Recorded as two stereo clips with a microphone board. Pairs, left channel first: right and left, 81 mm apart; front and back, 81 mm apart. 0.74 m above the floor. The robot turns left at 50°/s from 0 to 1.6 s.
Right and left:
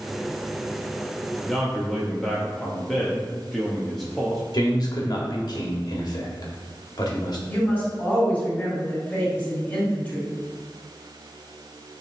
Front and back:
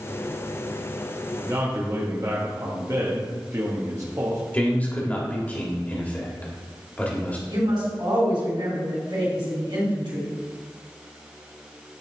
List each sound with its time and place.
1.4 s a man speaking: 165° right, 1.1 m; by 4.4 s 175° right, 1.1 m
4.5 s a man speaking: 70° right, 1.6 m
7.5 s a woman speaking: 160° right, 3 m